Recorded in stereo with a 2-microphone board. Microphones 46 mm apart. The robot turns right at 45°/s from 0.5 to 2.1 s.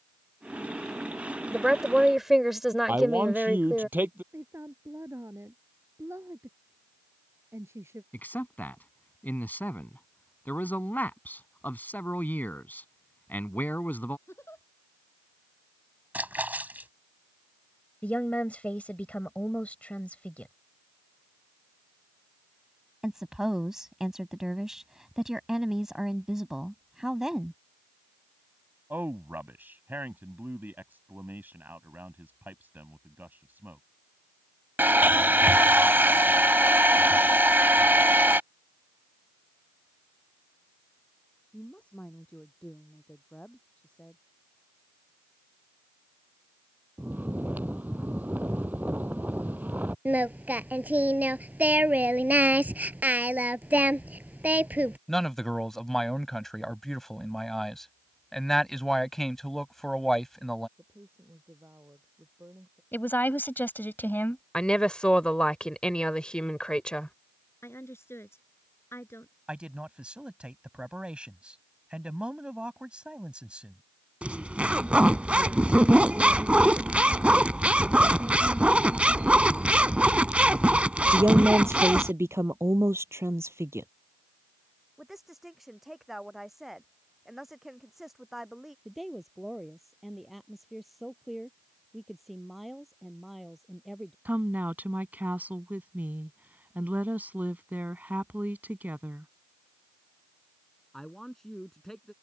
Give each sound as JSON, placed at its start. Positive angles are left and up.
{"t": 1.5, "sound": "a woman speaking", "side_deg": -15}
{"t": 2.9, "sound": "a man speaking", "side_deg": -50}
{"t": 4.3, "sound": "a woman speaking", "side_deg": -80}
{"t": 8.1, "sound": "a man speaking", "side_deg": 45}
{"t": 14.3, "sound": "a giggle", "side_deg": 80}
{"t": 16.1, "sound": "a splash", "side_deg": -40}
{"t": 18.0, "sound": "a woman speaking", "side_deg": 35}
{"t": 23.0, "sound": "a woman speaking", "side_deg": -15}
{"t": 28.9, "sound": "a man speaking", "side_deg": -45}
{"t": 34.8, "sound": "a blender", "side_deg": -50}
{"t": 41.5, "sound": "a woman speaking", "side_deg": 30}
{"t": 47.0, "sound": "snoring", "side_deg": -40}
{"t": 50.0, "sound": "singing", "side_deg": -40}
{"t": 55.1, "sound": "a man speaking", "side_deg": 10}
{"t": 60.8, "sound": "a woman speaking", "side_deg": -70}
{"t": 62.9, "sound": "a woman speaking", "side_deg": 50}
{"t": 64.5, "sound": "a woman speaking", "side_deg": 20}
{"t": 67.6, "sound": "a woman speaking", "side_deg": 75}
{"t": 69.5, "sound": "a man speaking", "side_deg": -25}
{"t": 74.2, "sound": "a zipper", "side_deg": -25}
{"t": 81.1, "sound": "a woman speaking", "side_deg": -85}
{"t": 85.0, "sound": "a woman speaking", "side_deg": -5}
{"t": 88.8, "sound": "a woman speaking", "side_deg": 0}
{"t": 94.2, "sound": "a woman speaking", "side_deg": -40}
{"t": 100.9, "sound": "a man speaking", "side_deg": 10}